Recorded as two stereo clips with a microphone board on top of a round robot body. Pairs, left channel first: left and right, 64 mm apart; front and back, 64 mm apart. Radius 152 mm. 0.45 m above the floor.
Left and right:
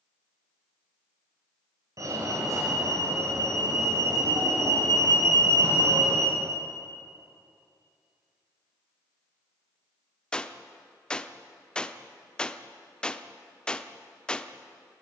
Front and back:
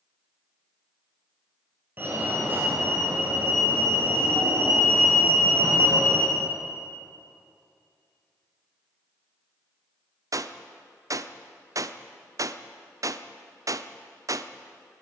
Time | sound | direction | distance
2.0 | a fire alarm | 120° right | 5.5 m
10.3 | a gunshot | 165° left | 1.0 m